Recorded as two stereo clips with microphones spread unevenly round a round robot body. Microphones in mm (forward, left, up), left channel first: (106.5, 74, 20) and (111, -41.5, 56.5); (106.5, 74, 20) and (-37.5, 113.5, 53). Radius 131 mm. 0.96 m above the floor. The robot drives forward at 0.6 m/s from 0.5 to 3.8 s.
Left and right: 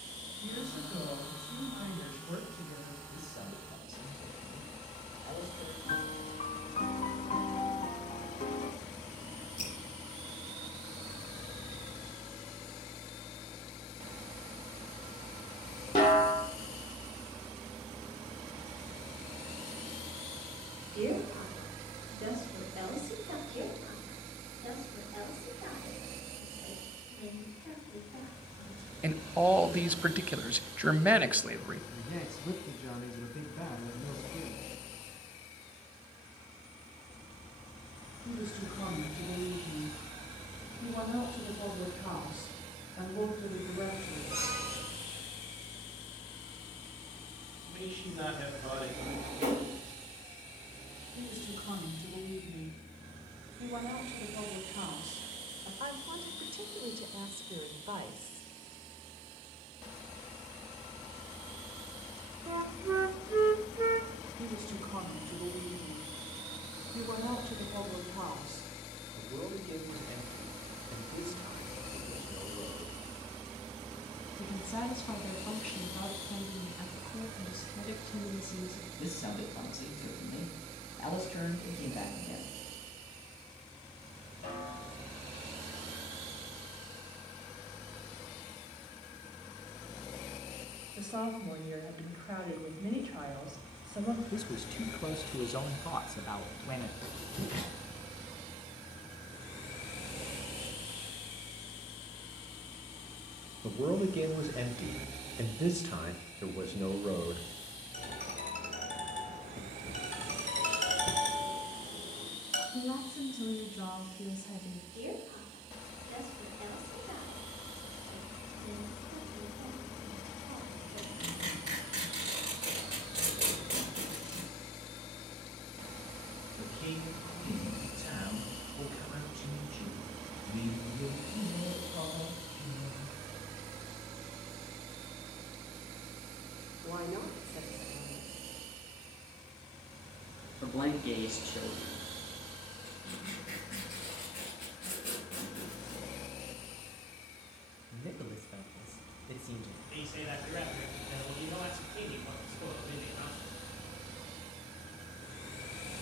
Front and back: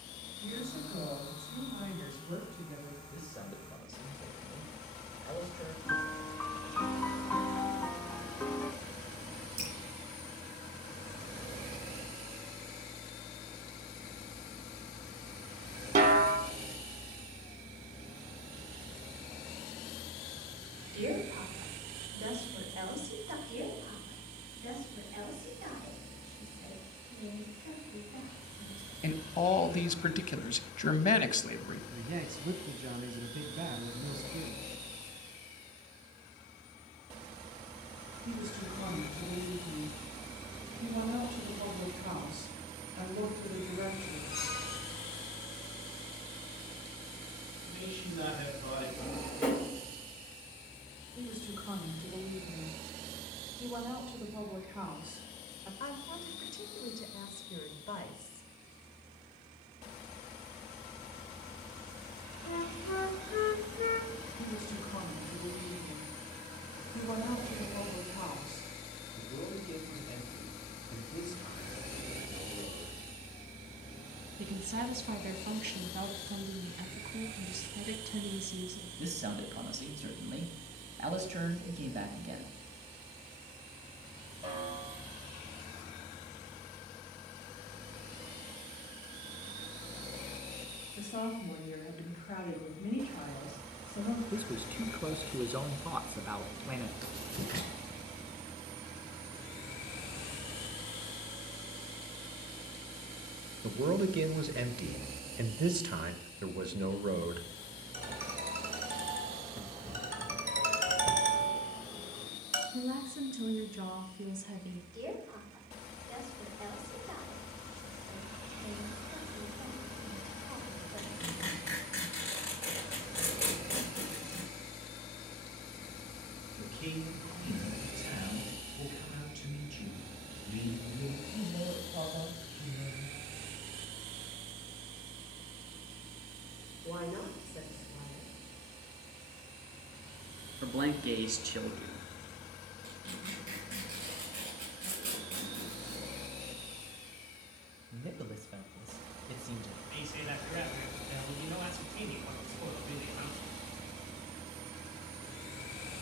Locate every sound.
0.4 s a woman speaking: 145° right, 4 m; by 3.0 s 155° right, 5.5 m
3.1 s a man speaking: 80° right, 3.5 m; by 5.8 s 90° right, 3.5 m
5.8 s a piano: 75° left, 0.6 m
9.6 s dripping: 165° left, 4.5 m
15.9 s a snare drum: 165° left, 1.2 m
20.9 s a woman speaking: 155° right, 2 m
23.5 s a woman speaking: 170° right, 5 m
29.0 s a man speaking: straight ahead, 0.7 m
31.9 s a man speaking: 155° left, 0.7 m
38.2 s a woman speaking: 170° left, 4.5 m
44.3 s a squeak: 35° right, 0.8 m
47.6 s a man speaking: 170° right, 5 m
49.0 s a drawer: 85° right, 2.5 m
51.1 s a woman speaking: 105° right, 2.0 m
55.8 s a woman speaking: 45° right, 1.2 m
62.5 s a flute: 25° right, 0.8 m
64.4 s a woman speaking: 50° right, 1.8 m
69.2 s a man speaking: 45° right, 2 m
74.4 s a woman speaking: 165° left, 1.0 m
79.0 s a man speaking: straight behind, 1.1 m
84.4 s a snare drum: 140° right, 4 m
91.0 s a woman speaking: 30° right, 2.5 m
94.3 s a man speaking: 70° left, 0.7 m
97.0 s writing: 175° left, 2.5 m
103.6 s a man speaking: 165° right, 0.7 m
107.9 s a ringtone: 135° right, 0.6 m
112.7 s a woman speaking: 160° left, 1.4 m
114.9 s a woman speaking: 125° right, 2.5 m
121.0 s tearing paper: 75° right, 3 m
126.6 s a man speaking: 165° right, 4.5 m
131.3 s a woman speaking: 145° right, 4.5 m
136.8 s a woman speaking: 70° right, 2.5 m
140.6 s a man speaking: 160° left, 1.1 m
142.8 s tearing paper: 175° right, 4.5 m
147.9 s a man speaking: 170° right, 0.7 m
149.9 s a man speaking: 160° right, 2 m